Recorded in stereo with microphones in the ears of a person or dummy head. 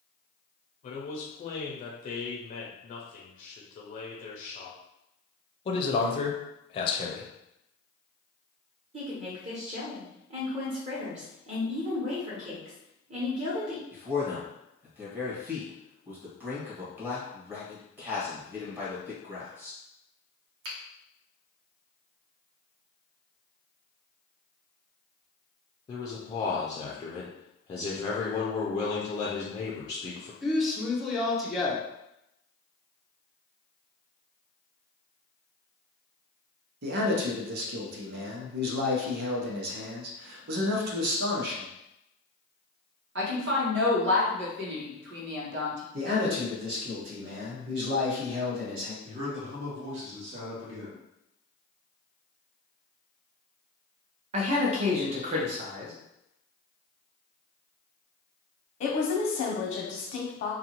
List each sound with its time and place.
0.8 s a man speaking: 50° left (ahead or behind), 0.6 m
5.7 s a man speaking: 40° left (ahead or behind), 0.7 m
8.9 s a woman speaking: 35° right (ahead or behind), 1.0 m
13.9 s a man speaking: 10° right (ahead or behind), 1.6 m
20.6 s a finger snap: 75° right (ahead or behind), 1.1 m
25.9 s a man speaking: 30° left (ahead or behind), 0.6 m
30.4 s a woman speaking: centre (ahead or behind), 0.7 m
36.8 s a man speaking: 65° right (ahead or behind), 0.7 m
43.1 s a woman speaking: 75° right (ahead or behind), 1.1 m
45.9 s a man speaking: 60° right (ahead or behind), 1.2 m
49.0 s a man speaking: 40° right (ahead or behind), 1.2 m
54.3 s a man speaking: 40° right (ahead or behind), 0.6 m
58.8 s a woman speaking: 45° left (ahead or behind), 0.8 m